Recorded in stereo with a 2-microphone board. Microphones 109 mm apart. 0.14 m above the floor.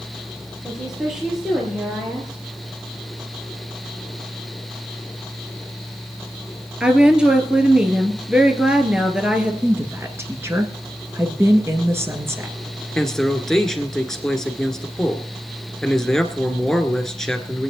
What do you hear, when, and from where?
0.6 s a woman speaking: 5° right (ahead or behind), 4 m
6.8 s a woman speaking: 10° right (ahead or behind), 2.0 m
9.6 s a woman speaking: 20° right (ahead or behind), 2.5 m
12.9 s a man speaking: 5° left (ahead or behind), 2.0 m